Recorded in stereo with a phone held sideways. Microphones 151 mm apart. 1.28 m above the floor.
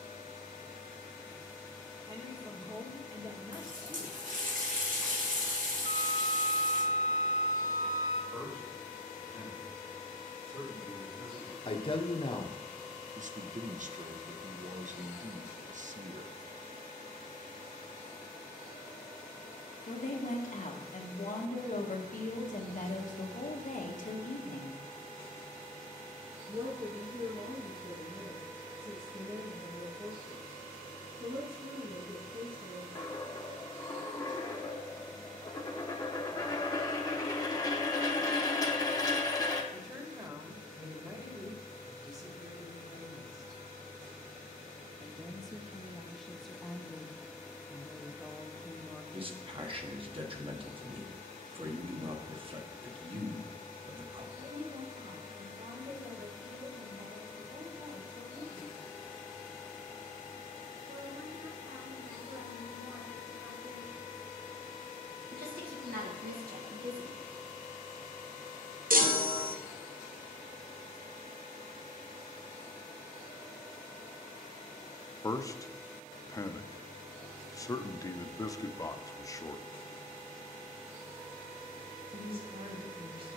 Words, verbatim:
I'm from home and I'm not sweet. First, and certainly this. I tell you now, this would demonstrate that he was indeed a seer. For they went out and wandered over fields and meadows the whole day till evening. Nor could we hear long before the night, since the men had no horses. So let's read a bit closer. We turned round, and the mighty roof disappeared in the mist. And then Sir Caliash and Sir Andrew, and wherewithal King Mark. This passion is detrimental to me, for you do not reflect that you are the problem. Just to keep him out of mischief and busy. First, panic. Certainty that biscuit box was short. It is hard to understand.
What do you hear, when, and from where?
2.0 s a woman speaking: 25° right (ahead or behind), 1.6 m
3.5 s a running tap: 60° right (ahead or behind), 1.6 m
5.8 s a flute: 55° left (ahead or behind), 0.8 m
8.3 s a man speaking: 25° right (ahead or behind), 2.5 m
11.7 s a man speaking: 35° left (ahead or behind), 0.8 m
13.2 s a man speaking: 55° right (ahead or behind), 0.7 m
19.9 s a woman speaking: 60° left (ahead or behind), 1.5 m
26.5 s a woman speaking: 40° right (ahead or behind), 3 m
33.0 s a dropped coin: 25° left (ahead or behind), 0.9 m
39.7 s a woman speaking: 25° right (ahead or behind), 1.4 m
45.0 s a woman speaking: 5° left (ahead or behind), 0.5 m
49.1 s a man speaking: 35° right (ahead or behind), 1.1 m
54.4 s a woman speaking: 85° right, 2.5 m
60.9 s a woman speaking: 80° right, 4 m
65.3 s a woman speaking: 75° right (ahead or behind), 2.5 m
68.9 s a chime: 70° right (ahead or behind), 0.8 m
75.2 s a man speaking: 20° left (ahead or behind), 0.5 m
82.1 s a woman speaking: 80° right, 2.5 m